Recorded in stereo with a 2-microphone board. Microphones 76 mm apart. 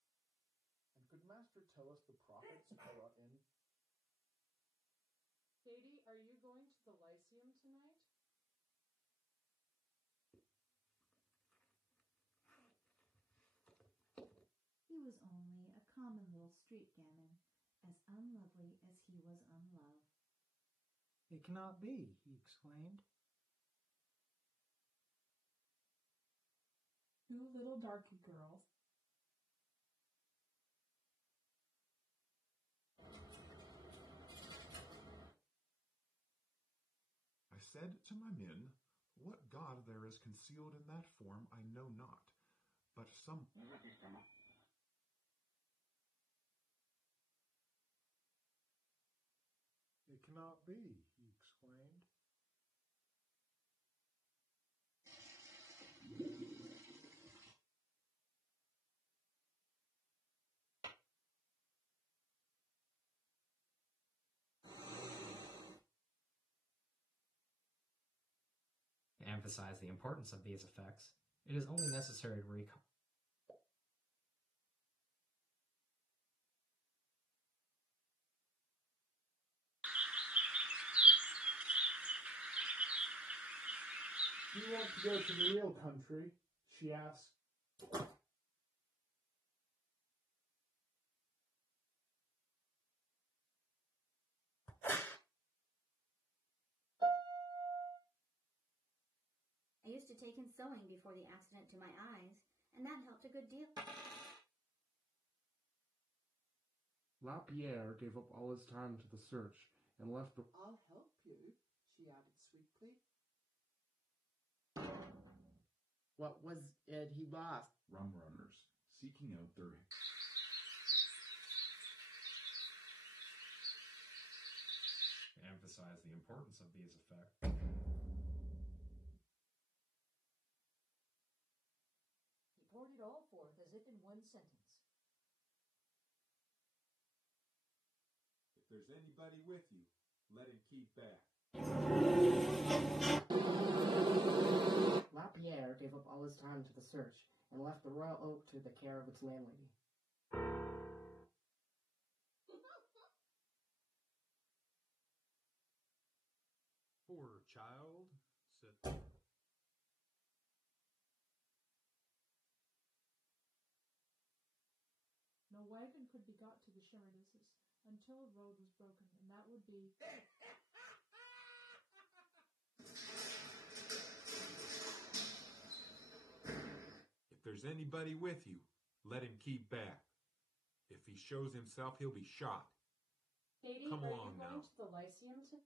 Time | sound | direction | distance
0.9 | a man speaking | 70° right (ahead or behind) | 5.5 m
2.4 | a sneeze | 70° right (ahead or behind) | 5 m
5.7 | a woman speaking | 65° right (ahead or behind) | 4.5 m
10.3 | a zipper | 15° left (ahead or behind) | 1.5 m
14.9 | a woman speaking | 35° right (ahead or behind) | 1.8 m
21.3 | a man speaking | 15° right (ahead or behind) | 1.1 m
27.3 | a woman speaking | 60° right (ahead or behind) | 3.5 m
33.0 | a dropped coin | 80° right | 7.5 m
37.5 | a man speaking | 20° left (ahead or behind) | 1.1 m
43.5 | a man speaking | 70° right (ahead or behind) | 4 m
50.1 | a man speaking | 30° right (ahead or behind) | 1.5 m
55.1 | a toilet flushing | 35° right (ahead or behind) | 3 m
60.8 | tapping | 80° right | 5.5 m
64.6 | snoring | 80° right | 4.5 m
69.2 | a man speaking | 15° left (ahead or behind) | 1.6 m
71.8 | a bell | 50° right (ahead or behind) | 0.9 m
73.5 | a pop | centre (ahead or behind) | 2 m
79.8 | a bird | 15° right (ahead or behind) | 0.9 m
84.5 | a man speaking | 70° right (ahead or behind) | 3 m
87.8 | a splash | 70° right (ahead or behind) | 5 m
94.7 | a crack | 25° left (ahead or behind) | 0.9 m
97.0 | a piano | 75° right (ahead or behind) | 4.5 m
99.8 | a woman speaking | 40° right (ahead or behind) | 2.5 m
103.8 | a dropped coin | 70° right (ahead or behind) | 2.5 m
107.2 | a man speaking | 20° right (ahead or behind) | 1.3 m
110.5 | a woman speaking | 75° right (ahead or behind) | 5.5 m
114.8 | dishes clattering | 60° right (ahead or behind) | 3 m
116.2 | a woman speaking | 15° right (ahead or behind) | 1.7 m
117.9 | a man speaking | 35° right (ahead or behind) | 2 m
119.9 | a bird | 55° right (ahead or behind) | 2 m
125.4 | a man speaking | 5° left (ahead or behind) | 1.9 m
127.4 | an explosion | 25° right (ahead or behind) | 1.3 m
132.6 | a woman speaking | 75° right (ahead or behind) | 6 m
138.6 | a man speaking | 70° right (ahead or behind) | 4 m
141.5 | a sliding door | 5° left (ahead or behind) | 0.7 m
143.3 | boiling | 85° right | 0.7 m
145.1 | a man speaking | 65° right (ahead or behind) | 3.5 m
150.3 | a piano | 25° left (ahead or behind) | 0.9 m
152.5 | a giggle | 75° right (ahead or behind) | 5 m
157.1 | a man speaking | centre (ahead or behind) | 1.3 m
158.8 | a door slam | 75° right (ahead or behind) | 5 m
165.5 | a woman speaking | 70° right (ahead or behind) | 3.5 m
170.0 | laughter | 55° right (ahead or behind) | 2.5 m
172.8 | crushing | 50° right (ahead or behind) | 2 m
177.3 | a man speaking | 5° left (ahead or behind) | 1.3 m
183.6 | a woman speaking | 70° right (ahead or behind) | 3.5 m